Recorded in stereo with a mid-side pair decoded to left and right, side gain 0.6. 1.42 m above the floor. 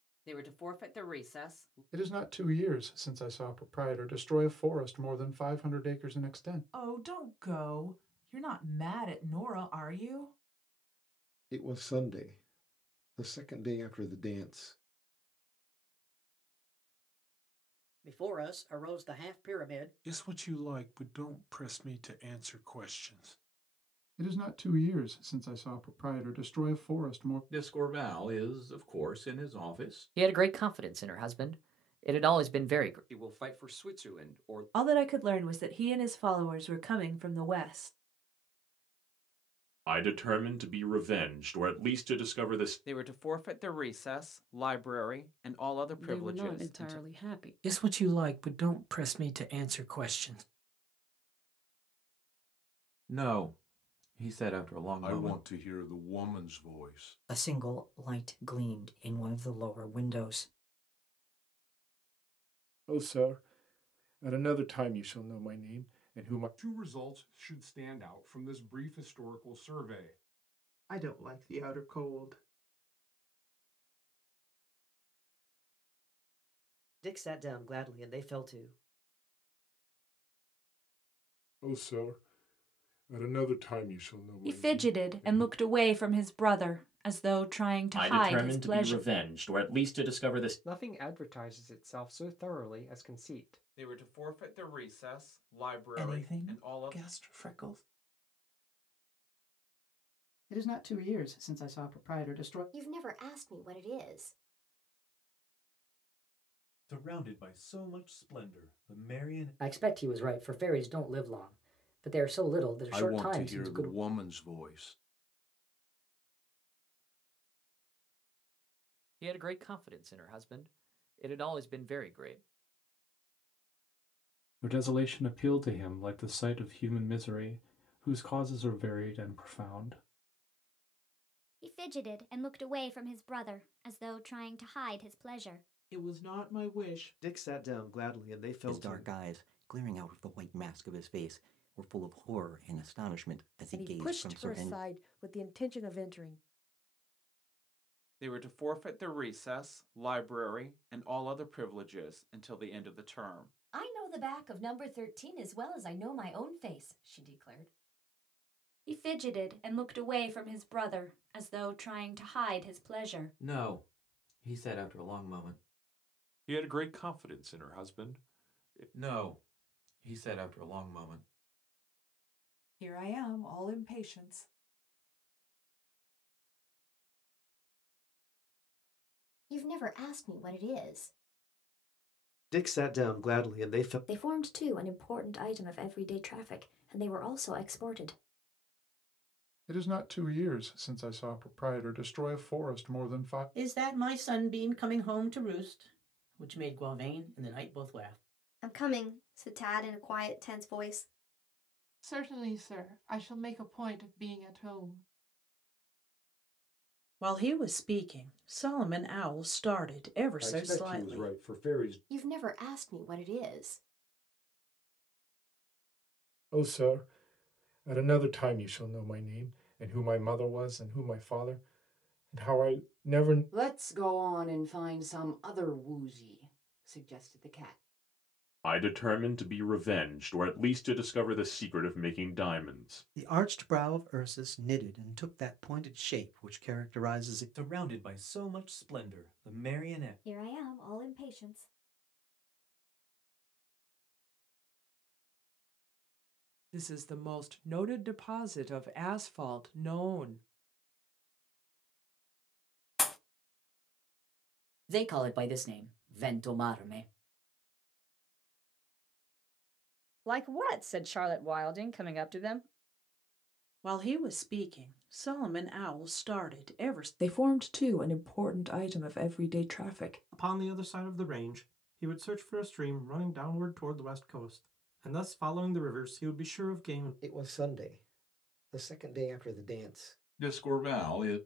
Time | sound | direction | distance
0.3 | a woman speaking | 35° left | 0.8 m
1.9 | a man speaking | 30° right | 1.2 m
6.7 | a woman speaking | 25° right | 1.5 m
11.5 | a man speaking | 10° left | 0.6 m
18.0 | a man speaking | 35° right | 1.0 m
20.1 | a man speaking | 5° right | 0.7 m
24.2 | a man speaking | 25° right | 1.5 m
27.5 | a man speaking | 10° right | 0.9 m
30.2 | a man speaking | 50° right | 0.6 m
33.1 | a man speaking | 25° right | 1.0 m
34.7 | a woman speaking | 55° right | 0.7 m
39.9 | a man speaking | 65° right | 0.7 m
42.9 | a woman speaking | 35° left | 0.5 m
46.0 | a woman speaking | 5° right | 0.7 m
47.6 | a man speaking | 45° right | 0.6 m
53.1 | a man speaking | 20° right | 0.6 m
55.0 | a man speaking | 70° left | 0.8 m
57.3 | a man speaking | 25° left | 0.9 m
62.9 | a man speaking | 35° right | 0.8 m
66.6 | a man speaking | 20° right | 1.4 m
70.9 | a woman speaking | 25° right | 1.5 m
77.0 | a man speaking | 15° right | 1.1 m
81.6 | a man speaking | 60° left | 0.9 m
84.5 | a woman speaking | 15° right | 0.7 m
88.0 | a man speaking | straight ahead | 1.1 m
90.7 | a man speaking | 15° left | 0.6 m
93.8 | a woman speaking | 70° left | 1.3 m
96.0 | a woman speaking | straight ahead | 1.0 m
100.5 | a man speaking | 70° left | 1.4 m
102.7 | a woman speaking | 30° right | 1.2 m
106.9 | a man speaking | 55° left | 1.1 m
109.6 | a man speaking | 20° right | 1.0 m
112.9 | a man speaking | 30° left | 0.7 m
119.2 | a man speaking | 35° right | 0.6 m
124.6 | a man speaking | 50° left | 0.6 m
131.6 | a woman speaking | 5° right | 0.7 m
135.9 | a woman speaking | 70° left | 1.5 m
137.2 | a man speaking | 65° left | 0.6 m
138.7 | a man speaking | 60° right | 0.5 m
143.7 | a woman speaking | 20° left | 0.5 m
148.2 | a woman speaking | 10° right | 0.7 m
153.7 | a woman speaking | 25° right | 1.4 m
158.9 | a woman speaking | 45° right | 1.2 m
163.4 | a man speaking | 55° left | 0.9 m
166.5 | a man speaking | 15° right | 0.8 m
168.9 | a man speaking | 70° right | 1.0 m
172.8 | a woman speaking | 65° left | 1.3 m
179.5 | a woman speaking | 65° left | 1.3 m
182.5 | a man speaking | 50° left | 0.8 m
184.1 | a woman speaking | 55° left | 0.9 m
189.7 | a man speaking | straight ahead | 1.0 m
193.6 | a man speaking | 65° right | 1.1 m
198.6 | a woman speaking | 70° left | 0.8 m
202.0 | a woman speaking | 10° right | 1.2 m
207.2 | a woman speaking | 10° right | 1.1 m
210.4 | a man speaking | 55° left | 1.2 m
212.1 | a woman speaking | 55° right | 0.9 m
216.5 | a man speaking | 30° right | 1.3 m
223.5 | a woman speaking | 25° right | 1.1 m
228.6 | a man speaking | 35° left | 0.6 m
233.2 | a man speaking | 70° right | 0.6 m
237.6 | a man speaking | 60° right | 1.1 m
240.2 | a woman speaking | 70° left | 1.4 m
246.7 | a woman speaking | 50° right | 0.6 m
253.0 | a pop | 20° left | 0.6 m
254.9 | a man speaking | 60° right | 0.9 m
260.3 | a woman speaking | 30° right | 0.6 m
263.8 | a woman speaking | 20° right | 0.9 m
267.2 | a woman speaking | 15° left | 0.6 m
270.3 | a man speaking | 25° right | 1.5 m
277.2 | a man speaking | 25° right | 1.1 m
280.4 | a man speaking | 70° left | 1.4 m